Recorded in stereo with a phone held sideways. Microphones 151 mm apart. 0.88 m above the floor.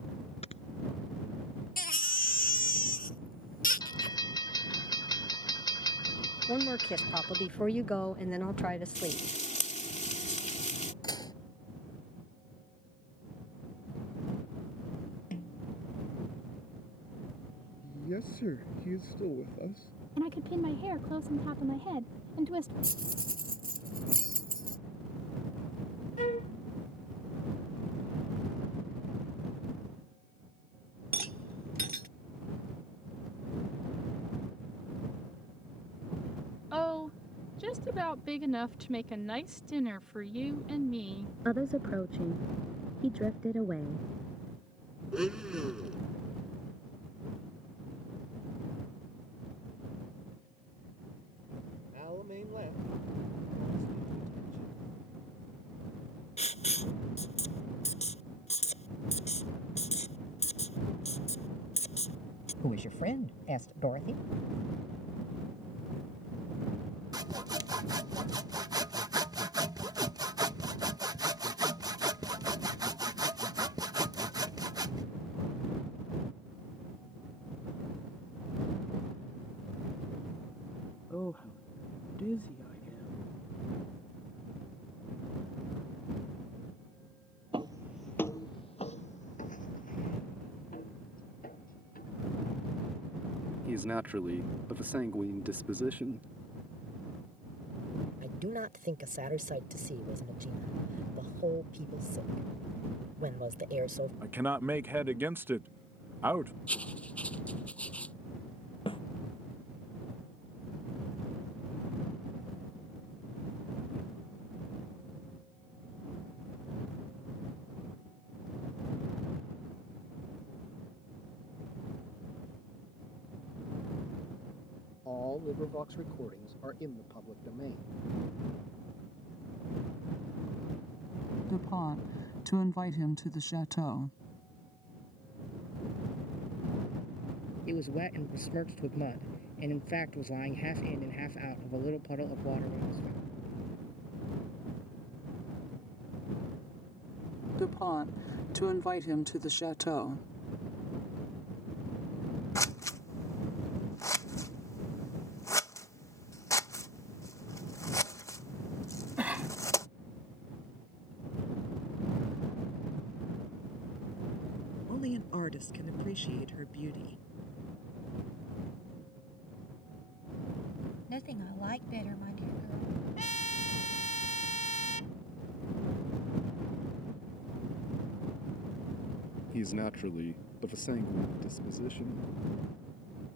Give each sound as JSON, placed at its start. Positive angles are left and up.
{"t": 0.4, "sound": "snoring", "side_deg": 45}
{"t": 1.8, "sound": "a baby crying", "side_deg": 70}
{"t": 3.8, "sound": "a bell", "side_deg": 30}
{"t": 6.5, "sound": "a woman speaking", "side_deg": 10}
{"t": 8.9, "sound": "frying", "side_deg": 50}
{"t": 11.0, "sound": "dishes clattering", "side_deg": 25}
{"t": 15.3, "sound": "a snare drum", "side_deg": 60}
{"t": 17.8, "sound": "a man speaking", "side_deg": 75}
{"t": 20.2, "sound": "a woman speaking", "side_deg": -35}
{"t": 22.8, "sound": "keys jangling", "side_deg": -70}
{"t": 26.2, "sound": "a flute", "side_deg": 55}
{"t": 31.1, "sound": "a rattle", "side_deg": -75}
{"t": 36.7, "sound": "a woman speaking", "side_deg": -5}
{"t": 41.5, "sound": "a woman speaking", "side_deg": -5}
{"t": 45.1, "sound": "a blender", "side_deg": -5}
{"t": 51.9, "sound": "a woman speaking", "side_deg": -65}
{"t": 56.4, "sound": "writing", "side_deg": 45}
{"t": 62.6, "sound": "a man speaking", "side_deg": 55}
{"t": 67.1, "sound": "sawing", "side_deg": -25}
{"t": 81.1, "sound": "a woman speaking", "side_deg": 10}
{"t": 87.5, "sound": "footsteps", "side_deg": -35}
{"t": 93.6, "sound": "a man speaking", "side_deg": -10}
{"t": 98.2, "sound": "a man speaking", "side_deg": -70}
{"t": 104.2, "sound": "a man speaking", "side_deg": -15}
{"t": 106.7, "sound": "writing", "side_deg": 10}
{"t": 108.9, "sound": "a snare drum", "side_deg": 35}
{"t": 125.0, "sound": "a man speaking", "side_deg": 25}
{"t": 131.5, "sound": "a woman speaking", "side_deg": 25}
{"t": 137.7, "sound": "a man speaking", "side_deg": 65}
{"t": 147.6, "sound": "a woman speaking", "side_deg": 20}
{"t": 152.6, "sound": "scissors", "side_deg": 20}
{"t": 159.2, "sound": "a cough", "side_deg": -10}
{"t": 164.9, "sound": "a woman speaking", "side_deg": 55}
{"t": 171.1, "sound": "a woman speaking", "side_deg": 85}
{"t": 173.2, "sound": "a trumpet", "side_deg": 55}
{"t": 179.5, "sound": "a man speaking", "side_deg": 65}